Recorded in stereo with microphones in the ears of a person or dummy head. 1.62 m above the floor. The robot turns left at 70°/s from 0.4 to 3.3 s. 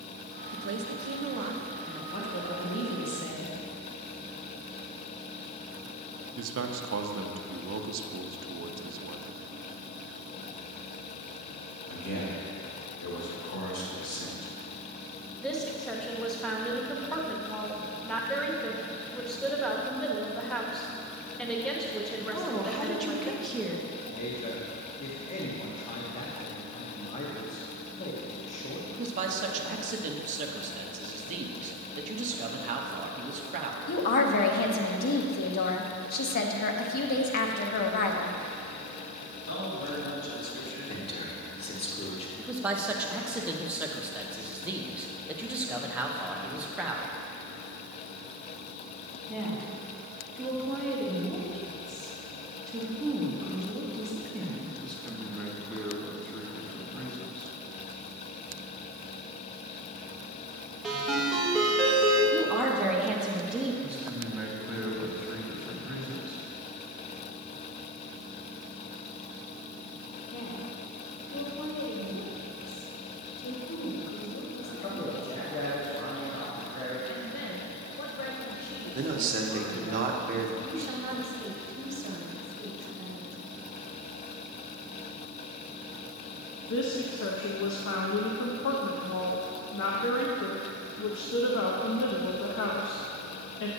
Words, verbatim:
He placed the key in the lock, and much what I believe he was saying. His facts caused them to be well disposed towards his wife. Again, there was a chorus of dissent. This exception was found in a compartment wall, not very thick, which stood about the middle of the house, and against which it rested. Oh, how did you get here? Ava, if anyone tried that thing, I was oh, sure. It was by such accidental circumstances as these that you discovered how far he was proud. You are very handsome indeed, Theodora, she said to her a few days after her arrival. Oh, very much of the scripture enter, said Scrooge. It was by such accidental circumstances as these that you discovered how far he was proud. Now, to apply it in your case, to whom could you disappear? This can be made clear for three different reasons. You are very handsome indeed. This can be made clear for three different reasons. Now, to apply it in your case, to whom could you disappear? Then I said they could not bear them. You shall not escape two sons, escape tonight. This exception was found in a compartment wall, not very thick, which stood about the middle of the house, and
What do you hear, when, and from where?
0.5 s a woman speaking: 75° right, 0.7 m; by 2.0 s straight behind, 0.7 m
2.1 s a woman speaking: 130° left, 1.4 m; by 3.6 s 50° left, 1.4 m
6.4 s a man speaking: 70° right (ahead or behind), 0.6 m
11.9 s a man speaking: 80° left, 1.8 m
15.4 s a woman speaking: 5° left (ahead or behind), 0.9 m
22.3 s a woman speaking: centre (ahead or behind), 1.0 m
24.1 s a man speaking: 40° left (ahead or behind), 0.7 m
28.9 s a man speaking: 45° right (ahead or behind), 0.8 m
33.9 s a woman speaking: 55° left (ahead or behind), 0.7 m
39.5 s a man speaking: 80° left, 2.5 m
40.9 s a man speaking: 35° left (ahead or behind), 0.9 m
42.4 s a man speaking: 5° right (ahead or behind), 0.8 m
49.3 s a woman speaking: centre (ahead or behind), 1.6 m
54.8 s a man speaking: 5° left (ahead or behind), 1.3 m
60.8 s a ringtone: centre (ahead or behind), 1.5 m
62.3 s a woman speaking: 5° right (ahead or behind), 1.0 m
63.8 s a man speaking: 5° right (ahead or behind), 1.1 m
70.3 s a woman speaking: 50° left (ahead or behind), 1.7 m
74.6 s a man speaking: 30° left (ahead or behind), 1.3 m
77.1 s a woman speaking: 50° left (ahead or behind), 0.7 m
79.0 s a man speaking: 45° right (ahead or behind), 0.9 m
80.6 s a woman speaking: 30° right (ahead or behind), 1.3 m
86.7 s a woman speaking: 80° left, 0.8 m